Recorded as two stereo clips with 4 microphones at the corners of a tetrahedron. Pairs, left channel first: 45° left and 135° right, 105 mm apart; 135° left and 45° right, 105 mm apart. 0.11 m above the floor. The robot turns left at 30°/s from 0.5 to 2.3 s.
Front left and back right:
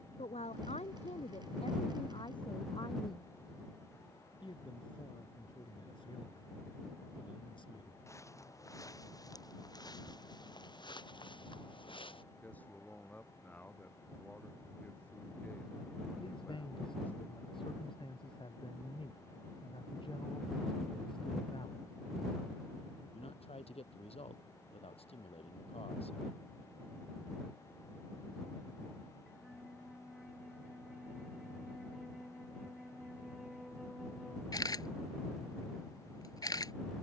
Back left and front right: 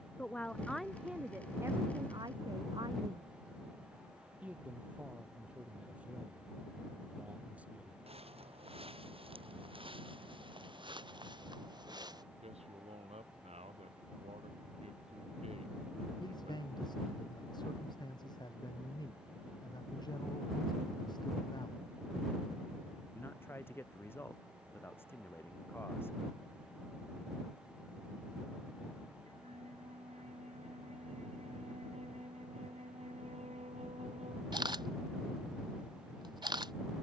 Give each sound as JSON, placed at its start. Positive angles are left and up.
{"t": 0.2, "sound": "a woman speaking", "azimuth_deg": 55}
{"t": 4.4, "sound": "a man speaking", "azimuth_deg": 30}
{"t": 8.1, "sound": "footsteps", "azimuth_deg": -20}
{"t": 12.4, "sound": "a man speaking", "azimuth_deg": -30}
{"t": 16.2, "sound": "a man speaking", "azimuth_deg": 85}
{"t": 23.1, "sound": "a man speaking", "azimuth_deg": 65}
{"t": 29.3, "sound": "a flute", "azimuth_deg": -50}
{"t": 34.5, "sound": "a camera shutter", "azimuth_deg": -5}